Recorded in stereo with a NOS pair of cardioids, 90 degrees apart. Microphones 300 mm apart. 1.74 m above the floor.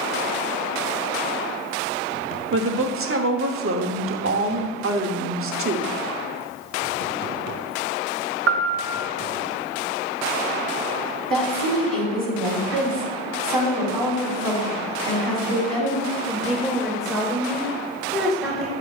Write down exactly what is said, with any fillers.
But the books have overflowed into all other rooms too. That city aid is in better place. Some of the powerful folk and has been better than people were in Southern. There is nothing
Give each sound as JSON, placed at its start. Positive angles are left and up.
{"t": 2.5, "sound": "a woman speaking", "azimuth_deg": -45, "distance_m": 0.9}
{"t": 8.5, "sound": "a piano", "azimuth_deg": -50, "distance_m": 0.6}
{"t": 11.3, "sound": "a woman speaking", "azimuth_deg": 5, "distance_m": 3.5}
{"t": 16.3, "sound": "a woman speaking", "azimuth_deg": 0, "distance_m": 1.5}